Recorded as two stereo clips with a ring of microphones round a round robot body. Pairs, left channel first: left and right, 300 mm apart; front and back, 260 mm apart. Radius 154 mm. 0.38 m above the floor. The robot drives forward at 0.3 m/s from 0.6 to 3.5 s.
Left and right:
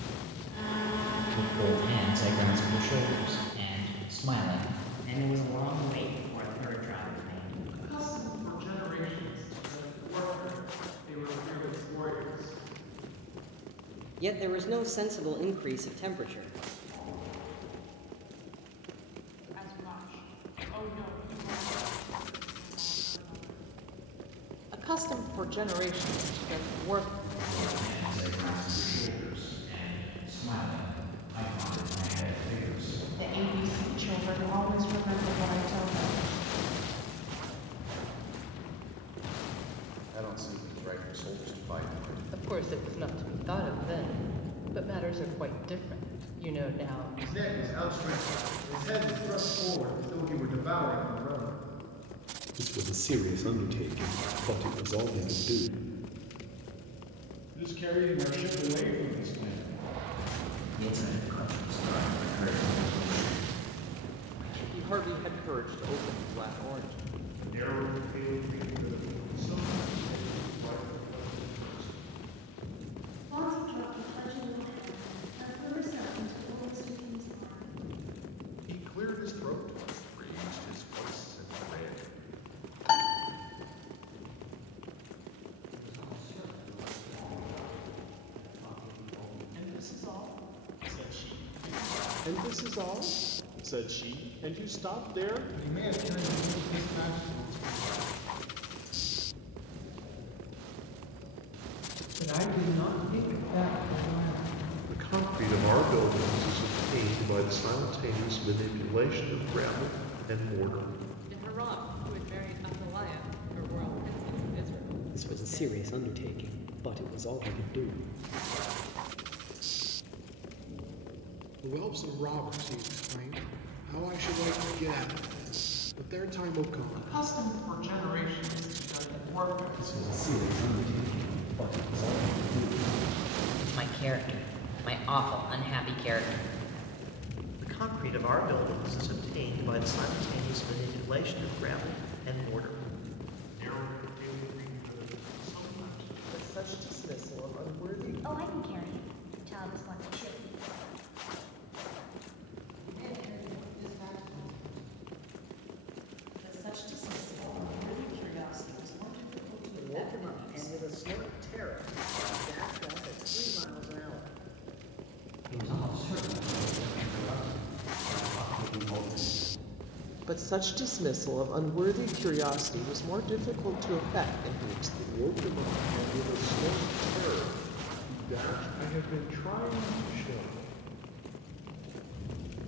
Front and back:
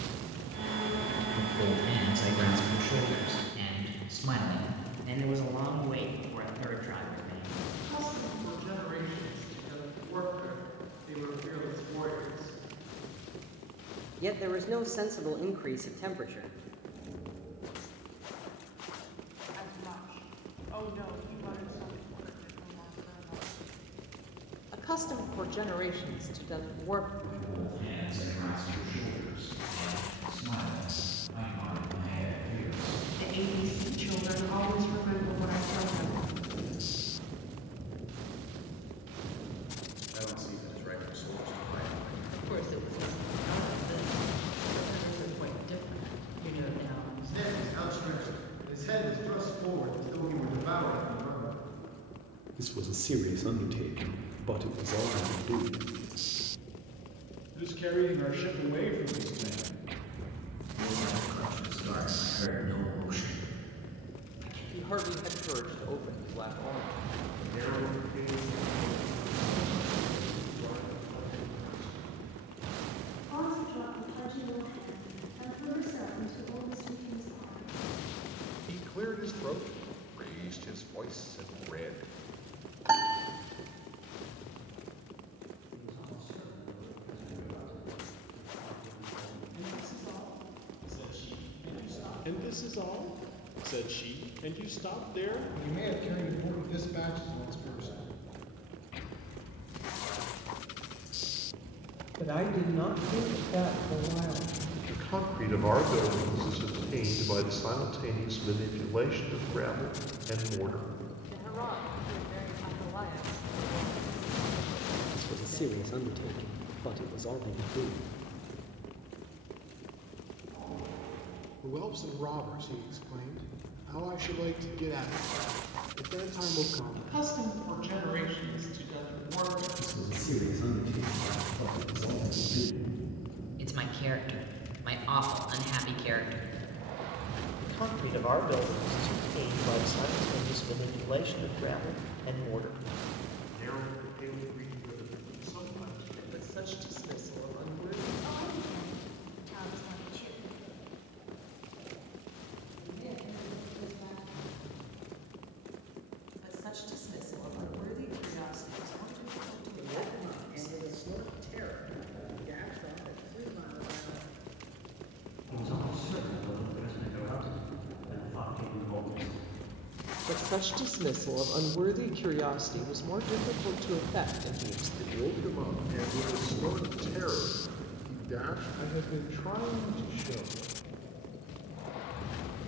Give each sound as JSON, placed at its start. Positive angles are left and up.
{"t": 1.3, "sound": "a man speaking", "azimuth_deg": -145, "distance_m": 1.2}
{"t": 5.0, "sound": "a man speaking", "azimuth_deg": 155, "distance_m": 3.0}
{"t": 7.7, "sound": "a woman speaking", "azimuth_deg": 145, "distance_m": 3.5}
{"t": 14.2, "sound": "a man speaking", "azimuth_deg": -115, "distance_m": 0.8}
{"t": 19.6, "sound": "a woman speaking", "azimuth_deg": 80, "distance_m": 3.0}
{"t": 24.7, "sound": "a woman speaking", "azimuth_deg": -45, "distance_m": 0.8}
{"t": 27.2, "sound": "a man speaking", "azimuth_deg": -100, "distance_m": 5.0}
{"t": 33.2, "sound": "a woman speaking", "azimuth_deg": -15, "distance_m": 3.0}
{"t": 40.1, "sound": "a man speaking", "azimuth_deg": -20, "distance_m": 2.0}
{"t": 42.3, "sound": "a woman speaking", "azimuth_deg": -5, "distance_m": 1.7}
{"t": 47.2, "sound": "a man speaking", "azimuth_deg": -175, "distance_m": 5.0}
{"t": 52.6, "sound": "a man speaking", "azimuth_deg": -135, "distance_m": 1.2}
{"t": 57.5, "sound": "a man speaking", "azimuth_deg": 30, "distance_m": 2.5}
{"t": 60.8, "sound": "a man speaking", "azimuth_deg": -145, "distance_m": 4.0}
{"t": 64.7, "sound": "a man speaking", "azimuth_deg": -40, "distance_m": 0.8}
{"t": 67.4, "sound": "a man speaking", "azimuth_deg": -120, "distance_m": 5.5}
{"t": 73.3, "sound": "a woman speaking", "azimuth_deg": -25, "distance_m": 3.5}
{"t": 78.7, "sound": "a man speaking", "azimuth_deg": 85, "distance_m": 1.7}
{"t": 82.8, "sound": "a piano", "azimuth_deg": 100, "distance_m": 1.0}
{"t": 85.8, "sound": "a man speaking", "azimuth_deg": -130, "distance_m": 7.0}
{"t": 89.5, "sound": "a man speaking", "azimuth_deg": -80, "distance_m": 3.0}
{"t": 92.2, "sound": "a man speaking", "azimuth_deg": -20, "distance_m": 0.9}
{"t": 95.5, "sound": "a man speaking", "azimuth_deg": 45, "distance_m": 2.5}
{"t": 102.2, "sound": "a woman speaking", "azimuth_deg": 85, "distance_m": 1.7}
{"t": 104.9, "sound": "a man speaking", "azimuth_deg": -90, "distance_m": 1.1}
{"t": 111.3, "sound": "a woman speaking", "azimuth_deg": -70, "distance_m": 1.3}
{"t": 115.1, "sound": "a man speaking", "azimuth_deg": 50, "distance_m": 0.9}
{"t": 121.6, "sound": "a man speaking", "azimuth_deg": -115, "distance_m": 1.0}
{"t": 127.0, "sound": "a woman speaking", "azimuth_deg": 125, "distance_m": 3.0}
{"t": 129.8, "sound": "a man speaking", "azimuth_deg": 5, "distance_m": 3.0}
{"t": 133.6, "sound": "a man speaking", "azimuth_deg": 175, "distance_m": 1.7}
{"t": 137.6, "sound": "a man speaking", "azimuth_deg": 65, "distance_m": 1.6}
{"t": 143.4, "sound": "a man speaking", "azimuth_deg": 80, "distance_m": 3.5}
{"t": 146.3, "sound": "a woman speaking", "azimuth_deg": 170, "distance_m": 1.9}
{"t": 148.2, "sound": "a woman speaking", "azimuth_deg": -5, "distance_m": 2.0}
{"t": 152.8, "sound": "a man speaking", "azimuth_deg": -70, "distance_m": 4.5}
{"t": 156.4, "sound": "a woman speaking", "azimuth_deg": -155, "distance_m": 2.5}
{"t": 159.8, "sound": "a man speaking", "azimuth_deg": 180, "distance_m": 1.3}
{"t": 165.5, "sound": "a man speaking", "azimuth_deg": -5, "distance_m": 3.5}
{"t": 170.3, "sound": "a woman speaking", "azimuth_deg": -145, "distance_m": 0.8}
{"t": 175.0, "sound": "a man speaking", "azimuth_deg": -90, "distance_m": 1.2}
{"t": 178.8, "sound": "a man speaking", "azimuth_deg": 50, "distance_m": 1.2}